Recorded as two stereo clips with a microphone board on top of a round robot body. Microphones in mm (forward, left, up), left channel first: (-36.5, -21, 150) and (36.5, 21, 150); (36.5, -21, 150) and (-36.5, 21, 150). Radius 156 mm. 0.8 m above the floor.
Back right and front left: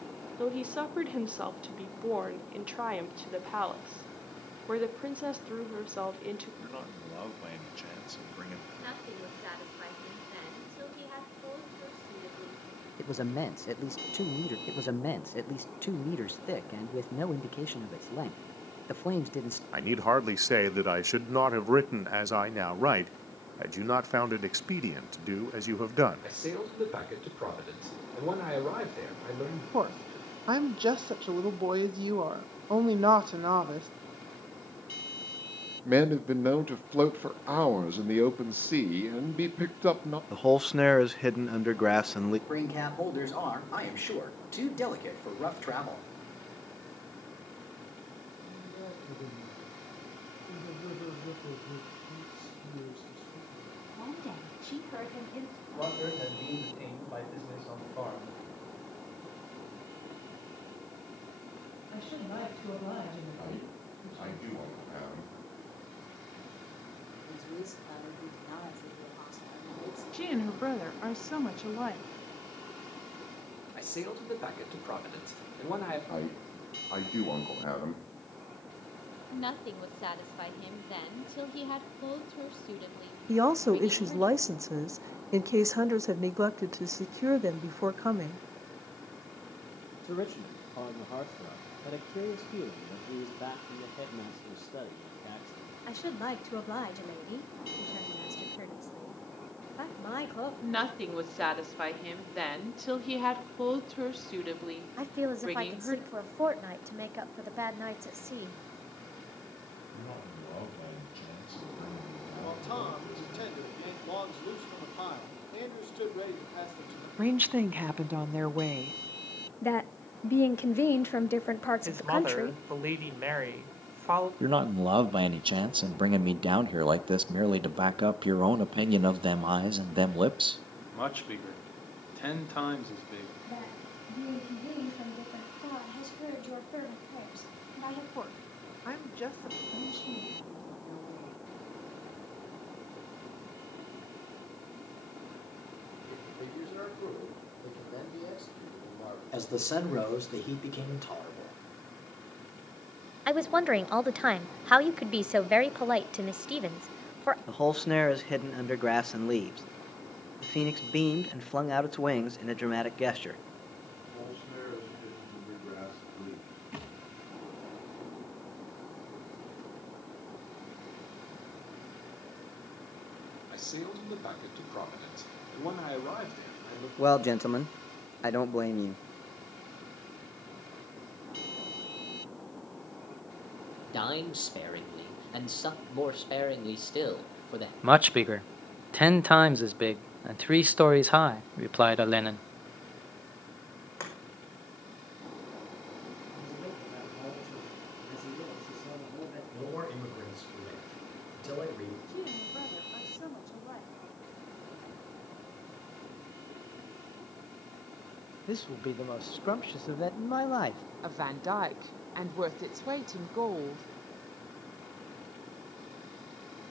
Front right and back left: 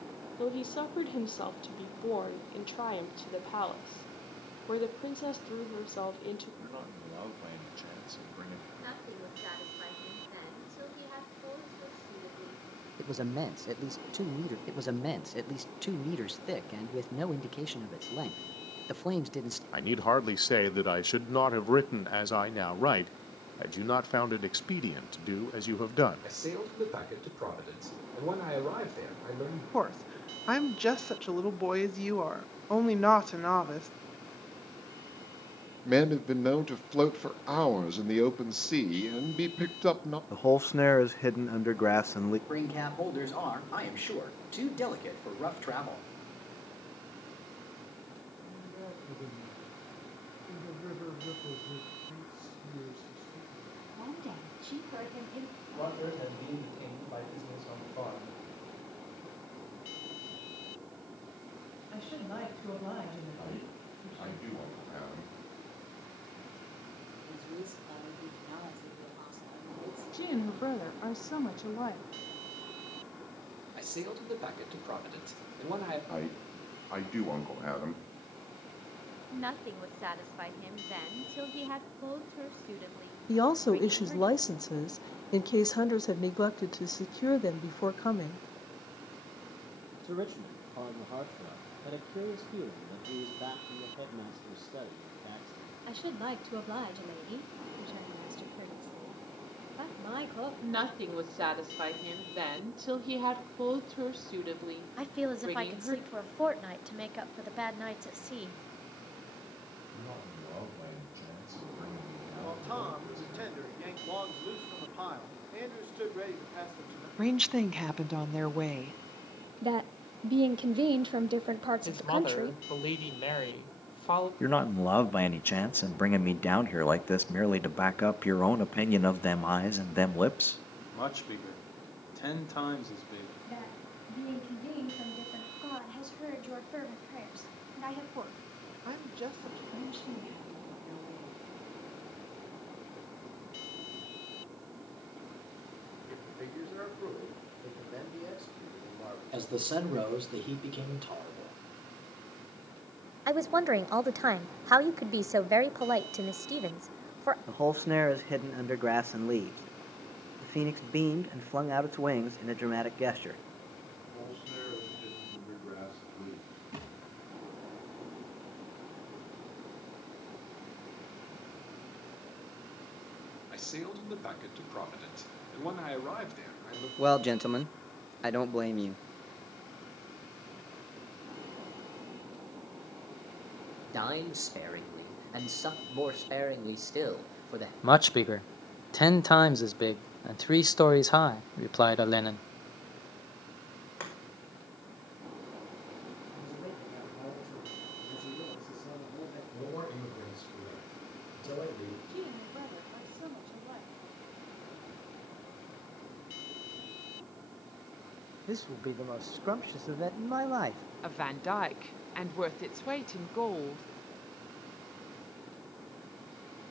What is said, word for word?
though he suffered himself to be borne in triumph to the palace, where the princess threw herself into You're not in love by any chance, so bring him. Nothing would satisfy him then until he had posed her suitably. It was immense, at least two meters. It was immense, at least two meters thick, and with no indication of its length. The flames didn't. I need hardly say that I should not have written as I now write, had you not found it expedient to do as you have done. I sailed in the packet to Providence, and when I arrived there, I learned. Of course, I'm just such a little boy as you are, only not a novice. Men have been known to float for hours in the open sea and be picked up not. The whole snare is hidden under grass and leaves. Spring cap holders are, I am sure, too delicate for rough travel. One day, she heard him in. Roger had been detained by business on the farm. I should like to oblige in the fight. I do understand. She and her brother are so much alike. I sailed in the packet to Providence, and when I... I, I do, Uncle Adam. Nothing would satisfy him then till he had clothed her suitably. He also issues licenses in case hunters have neglected to secure them before coming. Sir Richmond, on the hearthrug, had a curious feeling that he was back in the headmaster's study at Caxton. I should like to oblige a lady, returned the master courteously. But my cloak. Nothing would satisfy him then till he had clothed her suitably. I feel as if I could sleep for a fortnight to make up for the bad nights at sea. You're not in love by any chance of bringing me down. While Tom, the tender, yanked logs loose from the pile, Andrew stood ready to pass them to the... Strange thing happened on their way. That, being convened from different parts His of the mother, country... the Lady Mary, followed... You're not in love by any chance and bringing me down here like this merely to back up your own opinion of them eyes and them lips? Much bigger. Ten times as big. That, being convened from different... God has heard your fervent prayers, and I have worked. I'm just a strange thing happening on your way. If the figures are approved, they can then be executed in marble. As the sun rose, the heat became intolerable. I was wondering all the time how you could be so very polite to Miss Stevens, for... The whole snare is hidden under grass and leaves. The phoenix beamed and flung out its wings in a dramatic gesture. The whole snare is hidden under grass and leaves. I sailed in the packet to Providence, and when I arrived there, I looked... Well, gentlemen, I don't blame you. Dined sparingly, and supped more sparingly still, for the... Much bigger. Ten times as big, and three stories high, replied Olenin. No more immigrants for ranch. Until I leave... She and her brother are so much alike. This will be the most scrumptious event in my life. A Van Dyke, and worth its weight in gold.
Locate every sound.
0.4 s a woman speaking: 45° right, 1.4 m
6.6 s a man speaking: 120° left, 1.9 m
8.7 s a woman speaking: 100° left, 4.5 m
13.0 s a man speaking: 165° left, 0.8 m
14.7 s a man speaking: 125° right, 1.0 m
19.7 s a man speaking: 10° right, 0.5 m
26.2 s a man speaking: 105° left, 3 m
29.7 s a woman speaking: 55° left, 0.8 m
35.9 s a man speaking: 70° left, 1.0 m
40.3 s a man speaking: 50° right, 0.5 m
42.5 s a man speaking: 90° right, 3 m
48.4 s a man speaking: 130° right, 3.5 m
54.0 s a woman speaking: 155° left, 6.5 m
55.8 s a man speaking: 75° right, 7 m
61.9 s a woman speaking: 115° right, 6 m
63.4 s a man speaking: 85° right, 6 m
67.2 s a woman speaking: 160° left, 2.5 m
70.1 s a woman speaking: 70° right, 1.2 m
73.8 s a man speaking: 145° left, 4 m
76.1 s a man speaking: 115° right, 2.0 m
79.3 s a woman speaking: 145° right, 1.2 m
83.3 s a woman speaking: 10° right, 0.8 m
90.0 s a man speaking: 170° left, 1.4 m
95.9 s a woman speaking: 160° left, 2 m
100.6 s a woman speaking: 120° left, 2.5 m
105.0 s a woman speaking: 75° left, 1.2 m
109.9 s a man speaking: 150° right, 4.5 m
112.4 s a man speaking: 135° right, 2 m
117.2 s a woman speaking: 75° left, 0.7 m
119.6 s a woman speaking: 150° left, 0.8 m
121.8 s a woman speaking: 35° right, 1.3 m
124.4 s a man speaking: 35° left, 0.7 m
130.9 s a man speaking: 80° right, 1.7 m
133.5 s a woman speaking: 95° right, 7.5 m
135.6 s a woman speaking: 130° right, 3 m
138.2 s a woman speaking: 145° left, 1.2 m
139.7 s a woman speaking: 105° right, 6.5 m
146.1 s a man speaking: 130° right, 5 m
149.3 s a man speaking: 155° left, 2.5 m
153.3 s a woman speaking: 105° left, 0.6 m
157.5 s a man speaking: 130° left, 1.0 m
164.0 s a man speaking: 85° right, 9 m
166.7 s a thud: 105° left, 6.5 m
173.5 s a man speaking: 115° right, 3.5 m
177.0 s a man speaking: 115° right, 0.7 m
183.9 s a man speaking: 165° right, 2.0 m
187.8 s a man speaking: 35° right, 0.6 m
194.0 s chopping: 95° right, 4.5 m
196.4 s a man speaking: 70° right, 10 m
199.5 s a man speaking: 65° right, 5.5 m
202.1 s a woman speaking: 160° left, 3.5 m
208.5 s a man speaking: 170° right, 0.6 m
211.0 s a woman speaking: 45° left, 0.7 m